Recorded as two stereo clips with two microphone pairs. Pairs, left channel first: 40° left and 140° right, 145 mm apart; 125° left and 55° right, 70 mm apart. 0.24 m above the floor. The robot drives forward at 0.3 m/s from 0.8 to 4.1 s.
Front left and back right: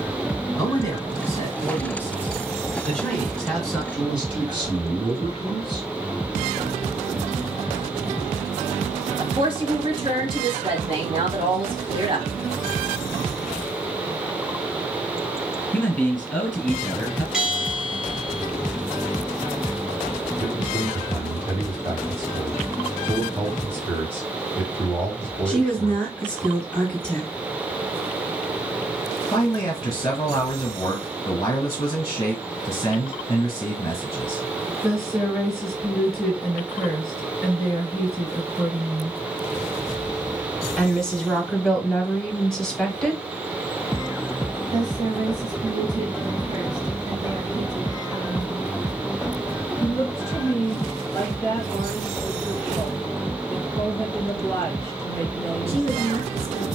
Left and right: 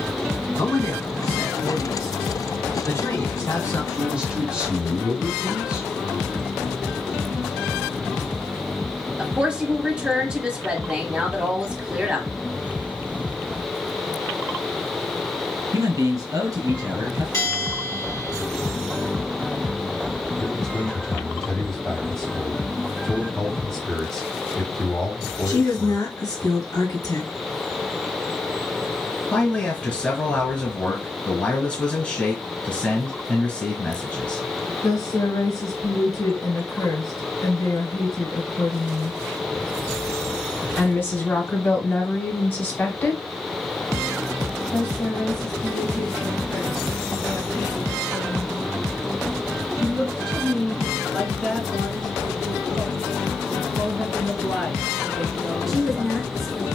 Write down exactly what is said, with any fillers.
Over there, the trains have such street smooth lubricants. Of course, you can return to this red bank now that all is cleared up. Human beings owe to each other. She was not a skilled architect. Finally, after several hours of work, the wireless was in shape to send and receive messages. Thus their race is polluted and accursed, and they are hated accordingly. And Missus Rockerbilt never even suspected? Thus their race is polluted and accursed, and they are hated accordingly. He looked to me like that orange or had been obliged. She was not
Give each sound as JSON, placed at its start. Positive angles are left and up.
{"t": 0.5, "sound": "a man speaking", "azimuth_deg": 95, "distance_m": 1.7}
{"t": 3.9, "sound": "a man speaking", "azimuth_deg": -115, "distance_m": 1.9}
{"t": 9.2, "sound": "a woman speaking", "azimuth_deg": -120, "distance_m": 1.2}
{"t": 15.7, "sound": "a man speaking", "azimuth_deg": -45, "distance_m": 2.0}
{"t": 17.3, "sound": "a bell", "azimuth_deg": 135, "distance_m": 1.1}
{"t": 20.4, "sound": "a man speaking", "azimuth_deg": 180, "distance_m": 1.5}
{"t": 25.4, "sound": "a woman speaking", "azimuth_deg": 120, "distance_m": 1.9}
{"t": 29.3, "sound": "a man speaking", "azimuth_deg": 75, "distance_m": 1.4}
{"t": 34.8, "sound": "a woman speaking", "azimuth_deg": 130, "distance_m": 2.0}
{"t": 40.8, "sound": "a woman speaking", "azimuth_deg": 120, "distance_m": 1.3}
{"t": 44.7, "sound": "a woman speaking", "azimuth_deg": -170, "distance_m": 1.9}
{"t": 49.8, "sound": "a woman speaking", "azimuth_deg": 60, "distance_m": 1.3}
{"t": 55.7, "sound": "a woman speaking", "azimuth_deg": -150, "distance_m": 1.7}